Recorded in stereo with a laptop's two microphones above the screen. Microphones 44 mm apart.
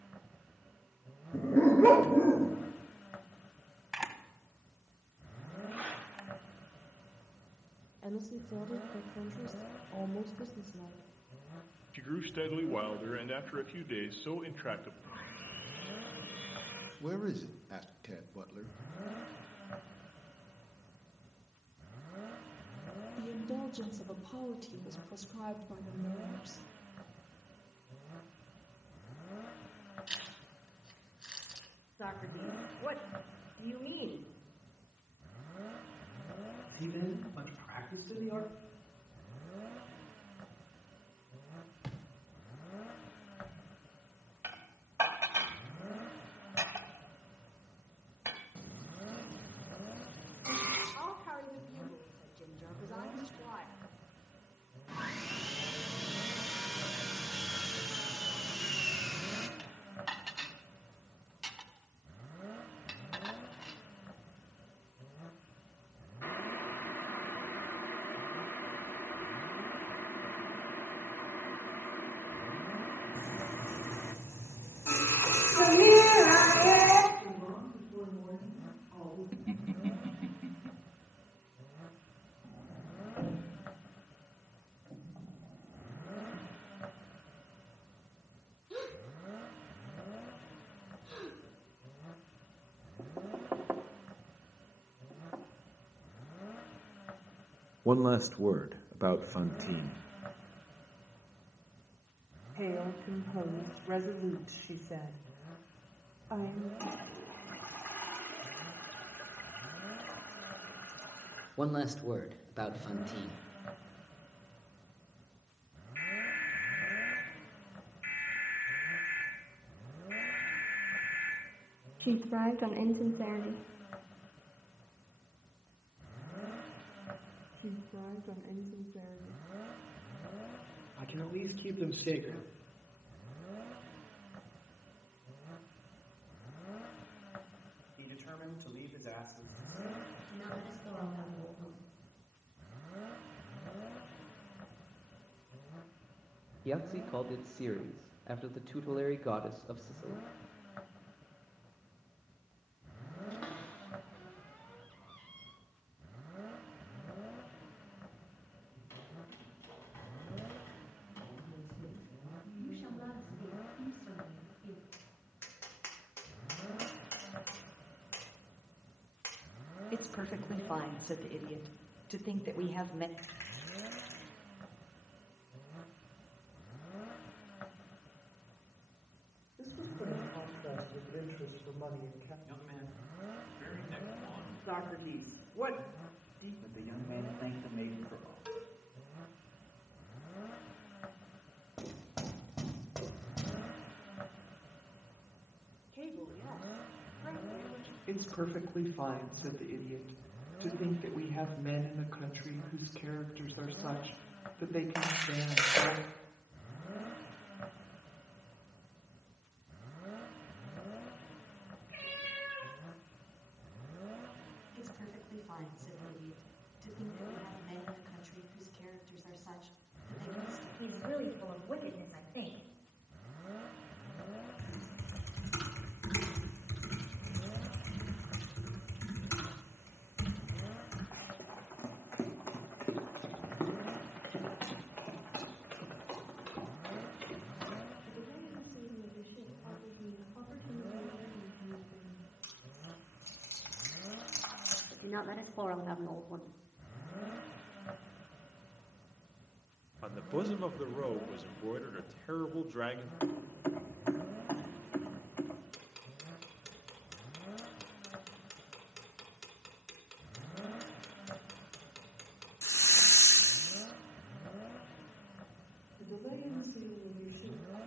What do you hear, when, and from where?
1.3 s a dog barking: 55° left (ahead or behind), 3 m; by 2.5 s 50° left (ahead or behind), 3.5 m
3.9 s a camera shutter: 5° right (ahead or behind), 1.2 m
5.7 s a clap: 25° left (ahead or behind), 7.5 m
8.0 s a woman speaking: 15° left (ahead or behind), 1.0 m
11.9 s a man speaking: 25° left (ahead or behind), 0.8 m
15.0 s sawing: 35° left (ahead or behind), 1.7 m
17.0 s a man speaking: 15° right (ahead or behind), 1.0 m
23.2 s a woman speaking: centre (ahead or behind), 2.0 m
30.1 s a zipper: 10° right (ahead or behind), 3 m
32.0 s a man speaking: 40° left (ahead or behind), 1.0 m
36.7 s a man speaking: 55° left (ahead or behind), 4.5 m
38.5 s a thud: 5° left (ahead or behind), 1.1 m
44.4 s dishes clattering: 70° right (ahead or behind), 1.3 m
48.5 s singing: 25° left (ahead or behind), 3 m
51.0 s a woman speaking: 20° left (ahead or behind), 0.8 m
54.9 s sawing: 10° left (ahead or behind), 1.6 m
59.6 s dishes clattering: 5° right (ahead or behind), 1.1 m
66.2 s boiling: 45° left (ahead or behind), 0.9 m
73.2 s singing: 60° left (ahead or behind), 1.9 m
77.1 s a woman speaking: 20° left (ahead or behind), 7 m
79.3 s laughter: 25° right (ahead or behind), 1.2 m
82.4 s a sliding door: 40° right (ahead or behind), 1.5 m
88.7 s a gasp: 15° left (ahead or behind), 5 m
93.0 s knocking: 45° right (ahead or behind), 0.7 m
97.8 s a man speaking: 80° right, 0.5 m
102.5 s a woman speaking: 65° right (ahead or behind), 1.1 m
106.8 s a toilet flushing: 40° left (ahead or behind), 0.9 m
111.6 s a man speaking: 10° left (ahead or behind), 0.8 m
116.0 s an alarm: 55° left (ahead or behind), 6.5 m
122.0 s a woman speaking: 45° right (ahead or behind), 0.7 m
127.6 s a woman speaking: 75° right (ahead or behind), 0.8 m
131.0 s a man speaking: 35° left (ahead or behind), 1.8 m
138.0 s a man speaking: 60° left (ahead or behind), 2.0 m
140.2 s a woman speaking: 5° right (ahead or behind), 4.5 m
146.7 s a man speaking: 10° left (ahead or behind), 0.7 m
153.3 s a cupboard door: 30° left (ahead or behind), 1.4 m
158.7 s a squeak: 70° left (ahead or behind), 4 m
161.1 s a man speaking: 55° left (ahead or behind), 6 m
162.6 s a woman speaking: 40° left (ahead or behind), 7 m
164.9 s tapping: 55° left (ahead or behind), 2 m
169.9 s a woman speaking: 25° left (ahead or behind), 1.7 m
173.2 s a rattle: 80° left, 3.5 m
179.6 s a woman speaking: 80° left, 3.5 m
182.4 s a man speaking: 25° left (ahead or behind), 5.5 m
184.7 s a man speaking: 50° left (ahead or behind), 1.5 m
186.6 s a man speaking: 60° left (ahead or behind), 3 m
188.4 s a cowbell: 10° right (ahead or behind), 3 m
191.8 s knocking: 10° left (ahead or behind), 3.5 m
195.9 s a woman speaking: 25° left (ahead or behind), 2.5 m
198.1 s a woman speaking: 30° left (ahead or behind), 2.5 m
204.9 s tearing paper: centre (ahead or behind), 4 m
211.9 s a cat meowing: 30° left (ahead or behind), 5.5 m
214.7 s a woman speaking: 5° left (ahead or behind), 6.5 m
220.8 s a woman speaking: 45° left (ahead or behind), 4 m
224.6 s typing on a keyboard: 75° left (ahead or behind), 4 m
231.1 s running footsteps: 45° left (ahead or behind), 2 m; by 237.8 s 20° left (ahead or behind), 8 m
238.1 s a woman speaking: 30° left (ahead or behind), 5 m
242.4 s chewing: 75° left (ahead or behind), 4 m
244.9 s a woman speaking: 35° left (ahead or behind), 1.0 m
250.0 s a man speaking: centre (ahead or behind), 0.8 m
253.2 s keys jangling: 55° left (ahead or behind), 1.0 m
255.7 s ticking: 5° left (ahead or behind), 3.5 m
262.6 s a hiss: 65° left (ahead or behind), 0.8 m
266.0 s a woman speaking: 75° left (ahead or behind), 3.5 m